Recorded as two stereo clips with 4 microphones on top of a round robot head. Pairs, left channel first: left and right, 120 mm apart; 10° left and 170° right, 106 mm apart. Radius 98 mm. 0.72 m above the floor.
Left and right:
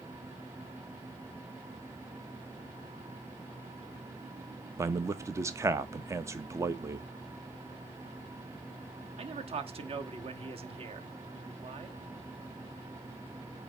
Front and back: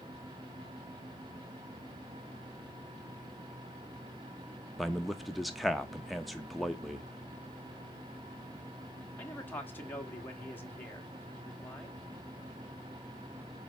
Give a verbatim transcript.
Simon lifted his cap and answered politely. I never talks to nobody when he isn't here. Why?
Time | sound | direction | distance
4.8 | a man speaking | 80° right | 0.8 m
9.2 | a man speaking | 60° right | 1.3 m